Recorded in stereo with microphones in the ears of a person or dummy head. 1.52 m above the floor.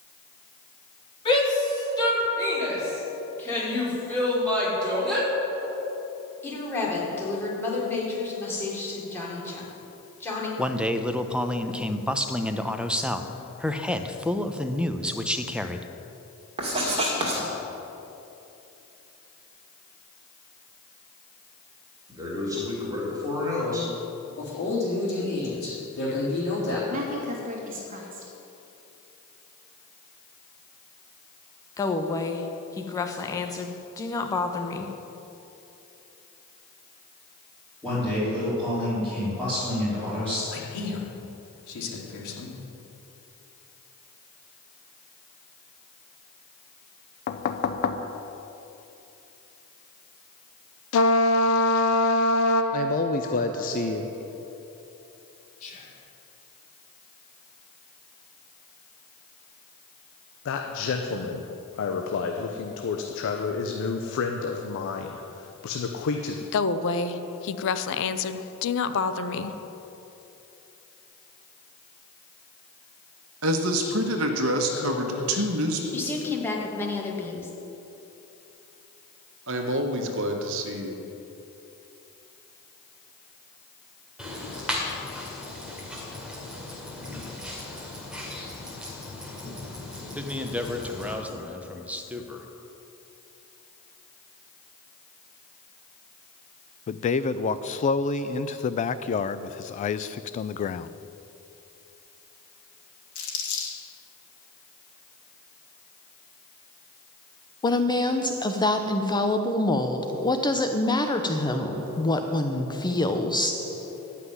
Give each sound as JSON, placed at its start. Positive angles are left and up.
{"t": 1.2, "sound": "a shout", "side_deg": 30, "distance_m": 4.5}
{"t": 6.4, "sound": "a woman speaking", "side_deg": 15, "distance_m": 4.0}
{"t": 10.6, "sound": "a man speaking", "side_deg": -5, "distance_m": 0.9}
{"t": 16.6, "sound": "writing", "side_deg": -30, "distance_m": 2.5}
{"t": 22.1, "sound": "a man speaking", "side_deg": -20, "distance_m": 3.5}
{"t": 24.4, "sound": "a man speaking", "side_deg": 55, "distance_m": 3.5}
{"t": 26.9, "sound": "a woman speaking", "side_deg": -40, "distance_m": 2.0}
{"t": 31.8, "sound": "a woman speaking", "side_deg": 20, "distance_m": 1.0}
{"t": 37.8, "sound": "a man speaking", "side_deg": 5, "distance_m": 4.5}
{"t": 40.5, "sound": "a man speaking", "side_deg": 80, "distance_m": 3.0}
{"t": 47.3, "sound": "knocking", "side_deg": 50, "distance_m": 0.7}
{"t": 50.9, "sound": "a trumpet", "side_deg": 80, "distance_m": 0.8}
{"t": 52.7, "sound": "a man speaking", "side_deg": 45, "distance_m": 0.6}
{"t": 55.6, "sound": "whispering", "side_deg": 40, "distance_m": 1.9}
{"t": 60.5, "sound": "a man speaking", "side_deg": 70, "distance_m": 1.0}
{"t": 66.5, "sound": "a woman speaking", "side_deg": 70, "distance_m": 0.8}
{"t": 73.4, "sound": "a man speaking", "side_deg": -75, "distance_m": 1.4}
{"t": 75.9, "sound": "a woman speaking", "side_deg": 15, "distance_m": 2.5}
{"t": 79.5, "sound": "a man speaking", "side_deg": -70, "distance_m": 1.5}
{"t": 84.2, "sound": "ticking", "side_deg": 0, "distance_m": 2.0}
{"t": 90.2, "sound": "a man speaking", "side_deg": -10, "distance_m": 1.2}
{"t": 96.9, "sound": "a man speaking", "side_deg": 40, "distance_m": 0.5}
{"t": 103.2, "sound": "crumpling", "side_deg": 80, "distance_m": 3.0}
{"t": 107.6, "sound": "a woman speaking", "side_deg": 25, "distance_m": 0.9}